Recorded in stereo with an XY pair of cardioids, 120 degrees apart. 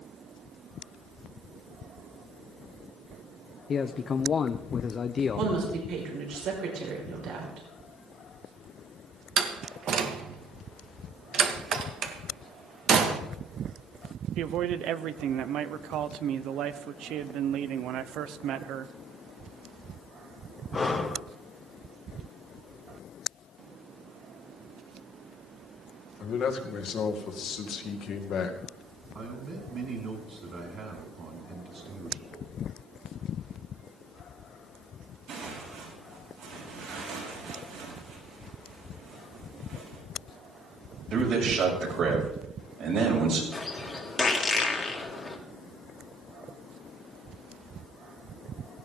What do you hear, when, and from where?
3.7 s a man speaking: 35° left, 0.8 m
5.4 s a woman speaking: 70° right, 5 m
9.4 s a door slam: 60° right, 1.8 m
14.4 s a man speaking: 65° right, 0.9 m
20.7 s breathing: 30° left, 1.7 m
26.2 s a man speaking: 50° left, 2.5 m
29.1 s a man speaking: 45° right, 5 m
35.3 s tearing paper: 65° right, 7.5 m
41.1 s a man speaking: 60° right, 7 m
43.5 s a bird: 30° left, 2.5 m